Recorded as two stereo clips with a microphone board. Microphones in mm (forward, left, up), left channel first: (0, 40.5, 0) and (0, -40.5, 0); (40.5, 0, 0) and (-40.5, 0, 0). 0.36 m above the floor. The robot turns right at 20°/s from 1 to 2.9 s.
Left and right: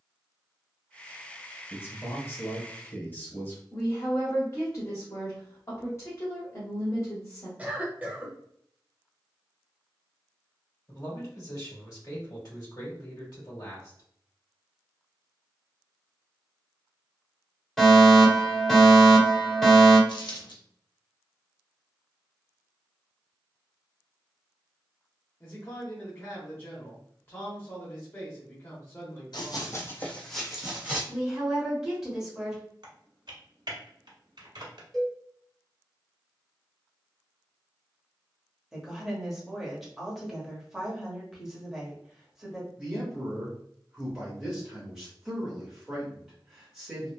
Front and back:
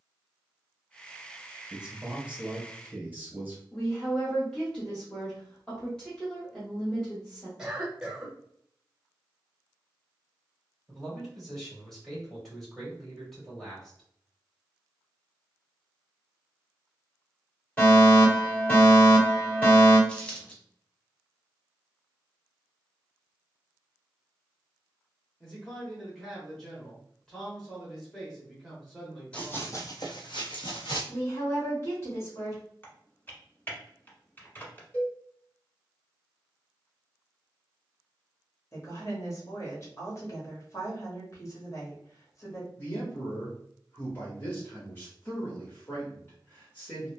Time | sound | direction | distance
1.7 | a man speaking | 110° left | 1.0 m
3.7 | a woman speaking | 75° left | 1.0 m
7.6 | a cough | 115° right | 1.0 m
10.9 | a man speaking | 85° left | 1.7 m
17.8 | a fire alarm | 15° left | 1.9 m
20.1 | a dropped coin | 75° left | 0.8 m
25.4 | a man speaking | 75° left | 0.9 m
29.3 | running footsteps | 75° left | 0.7 m
31.1 | a woman speaking | 10° right | 1.4 m
32.8 | typing on a keyboard | 65° right | 0.9 m
34.9 | a cowbell | 10° left | 1.3 m
38.7 | a woman speaking | 5° right | 1.1 m
42.8 | a man speaking | 20° right | 1.0 m